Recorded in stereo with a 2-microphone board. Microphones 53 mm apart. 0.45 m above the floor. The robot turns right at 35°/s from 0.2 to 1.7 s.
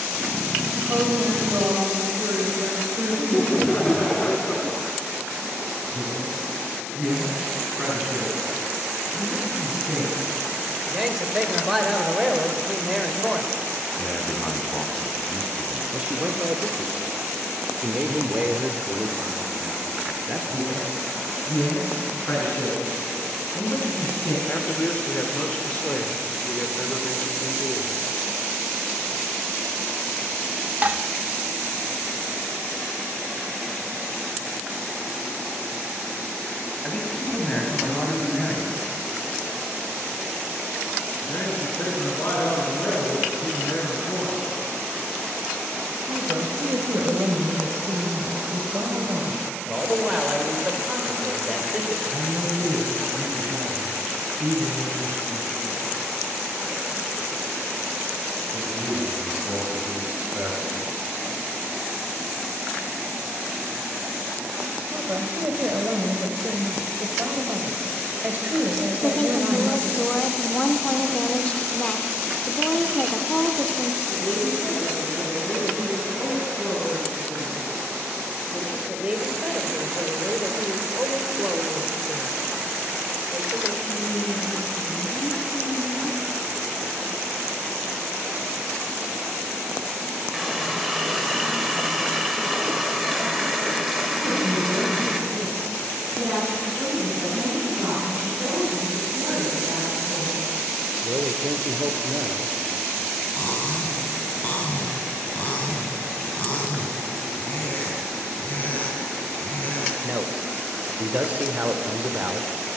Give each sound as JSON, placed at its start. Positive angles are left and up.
{"t": 0.8, "sound": "a woman speaking", "azimuth_deg": -140, "distance_m": 2.5}
{"t": 3.2, "sound": "laughter", "side_deg": 20, "distance_m": 0.8}
{"t": 5.9, "sound": "a man speaking", "side_deg": -15, "distance_m": 3.5}
{"t": 10.9, "sound": "a man speaking", "side_deg": -5, "distance_m": 1.5}
{"t": 14.0, "sound": "a man speaking", "side_deg": 20, "distance_m": 1.0}
{"t": 15.9, "sound": "a man speaking", "side_deg": -25, "distance_m": 1.0}
{"t": 20.5, "sound": "a man speaking", "side_deg": 45, "distance_m": 4.0}
{"t": 24.5, "sound": "a man speaking", "side_deg": 30, "distance_m": 1.4}
{"t": 30.8, "sound": "dishes clattering", "side_deg": -30, "distance_m": 0.5}
{"t": 36.8, "sound": "a man speaking", "side_deg": 20, "distance_m": 3.5}
{"t": 41.2, "sound": "a man speaking", "side_deg": 50, "distance_m": 5.0}
{"t": 46.1, "sound": "a woman speaking", "side_deg": -65, "distance_m": 2.0}
{"t": 49.7, "sound": "a man speaking", "side_deg": -10, "distance_m": 2.0}
{"t": 52.0, "sound": "a man speaking", "side_deg": -40, "distance_m": 2.5}
{"t": 58.5, "sound": "a man speaking", "side_deg": -35, "distance_m": 2.5}
{"t": 64.9, "sound": "a woman speaking", "side_deg": -35, "distance_m": 1.8}
{"t": 69.0, "sound": "a woman speaking", "side_deg": 30, "distance_m": 0.8}
{"t": 74.1, "sound": "a woman speaking", "side_deg": 25, "distance_m": 4.0}
{"t": 78.9, "sound": "a woman speaking", "side_deg": -25, "distance_m": 1.7}
{"t": 83.9, "sound": "a woman speaking", "side_deg": 35, "distance_m": 3.5}
{"t": 90.3, "sound": "a running tap", "side_deg": 0, "distance_m": 1.1}
{"t": 94.2, "sound": "a woman speaking", "side_deg": -45, "distance_m": 7.5}
{"t": 101.0, "sound": "a man speaking", "side_deg": -35, "distance_m": 1.1}
{"t": 103.4, "sound": "cutlery clinking", "side_deg": 35, "distance_m": 3.0}
{"t": 110.0, "sound": "a man speaking", "side_deg": -35, "distance_m": 1.0}